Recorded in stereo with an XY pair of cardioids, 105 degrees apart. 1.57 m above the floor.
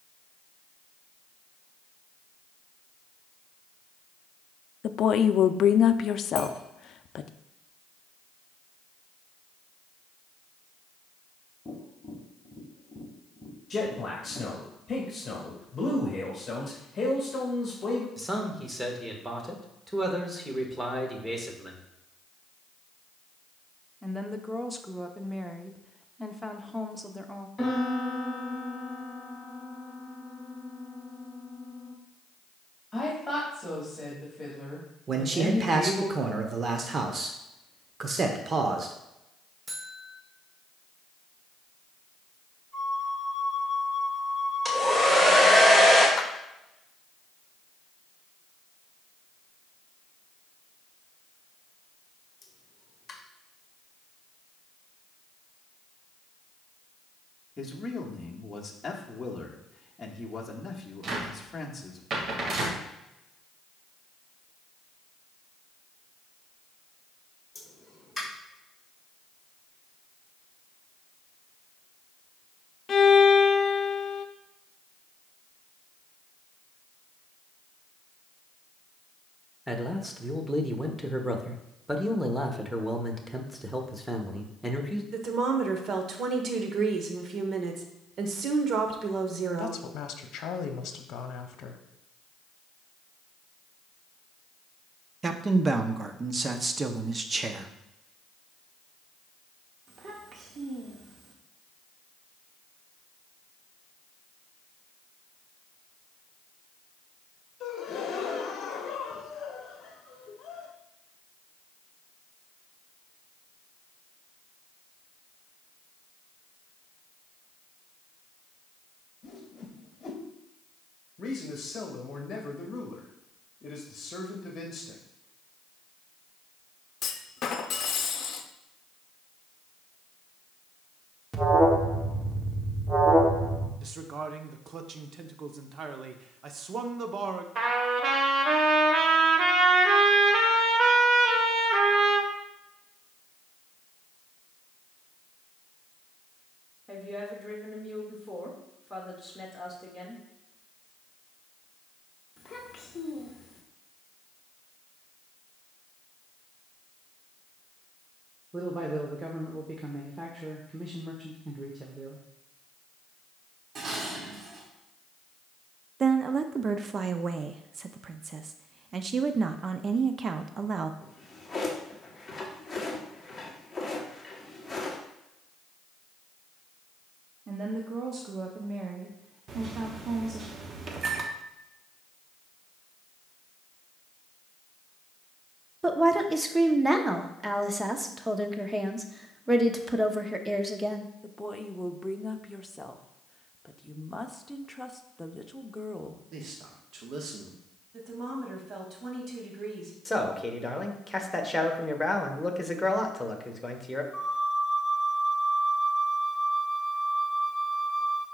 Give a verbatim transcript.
The body will bring up yourself, but jet black snow, pink snow, blue hailstones, hailstones flake. Some he said he had bought it, to others he replied evasively. And then the girls grew up and married, and found homes of their own. I thought so, said the fiddler. When she had passed the corner of the last house, Cosette paused. His real name was F. Willard, and he was a nephew of Miss Frances. At last the old lady went to her brother, but he only laughed at her well-meant attempts to help his family, and refused. The thermometer fell twenty-two degrees in a few minutes, and soon dropped below zero. That's what Master Charlie must have gone after. Captain Baumgarten sat still in his chair. Puppy. Reason is seldom or never the ruler. It is the servant of instinct. Disregarding the clutching tentacles entirely, I swung the bar. Have you ever driven a mule before? Father de Smet asked again. Puppy. Little by little, the government will become manufacturer, commission merchant, and retail dealer. Then let the bird fly away, said the princess, and she would not on any account allow. And then the girls grew up and married, and found homes of... But why don't you scream now? Alice asked, holding her hands, ready to put over her ears again. The boy will bring up yourself, but you must entrust the little girl. They stopped to listen. The thermometer fell twenty-two degrees. So, Katie darling, cast that shadow from your brow and look as a girl ought to look who's going to Europe.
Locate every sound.
4.8 s a woman speaking: 60° left, 0.6 m
6.3 s a clink: 50° left, 1.7 m
11.7 s tapping: 20° left, 2.5 m
13.7 s a man speaking: 40° left, 2 m
18.2 s a man speaking: 15° right, 1.7 m
24.0 s a woman speaking: 5° right, 0.9 m
27.6 s a piano: 20° left, 3 m
32.9 s a woman speaking: 15° left, 2.5 m
35.1 s a man speaking: 45° right, 1.0 m
39.7 s a buzzer: 10° right, 1.4 m
42.7 s a flute: 65° right, 3.5 m
44.6 s a hair dryer: 15° right, 2.5 m
46.2 s a clap: 40° left, 1.5 m
52.4 s a pop: 40° left, 1.7 m
57.6 s a man speaking: 25° left, 1.7 m
61.0 s a cupboard door: 55° right, 2 m
67.5 s a pop: 10° left, 4 m
72.9 s a violin: 45° left, 0.6 m
79.7 s a man speaking: 5° right, 1.2 m
85.1 s a woman speaking: 60° right, 1.3 m
89.6 s a woman speaking: 70° left, 1.0 m
95.2 s a man speaking: 35° right, 0.8 m
99.9 s a child speaking: 50° right, 1.8 m
107.6 s a gasp: 65° left, 0.9 m
119.2 s a whoosh: 45° left, 1.8 m
121.2 s a man speaking: 40° left, 1.9 m
127.0 s a clunk: 55° left, 0.9 m
131.3 s an alarm: 15° right, 1.1 m
133.8 s a man speaking: 55° right, 0.9 m
137.6 s a trumpet: 50° right, 1.2 m
146.9 s a woman speaking: 5° right, 2 m
152.4 s a child speaking: 30° left, 1.8 m
158.5 s a man speaking: 25° right, 1.1 m
163.8 s dishes clattering: 55° right, 2.5 m
166.0 s a woman speaking: 45° right, 0.5 m
171.0 s a drawer: 15° left, 2 m
177.5 s a woman speaking: 50° right, 0.8 m
179.5 s a microwave: 50° right, 1.2 m
185.8 s a woman speaking: 15° right, 0.9 m
191.2 s a woman speaking: 5° left, 0.9 m
196.3 s a man speaking: 70° right, 1.4 m
197.9 s a woman speaking: 45° right, 2.5 m
200.1 s a man speaking: 5° left, 1.3 m
204.1 s a flute: 30° left, 1.3 m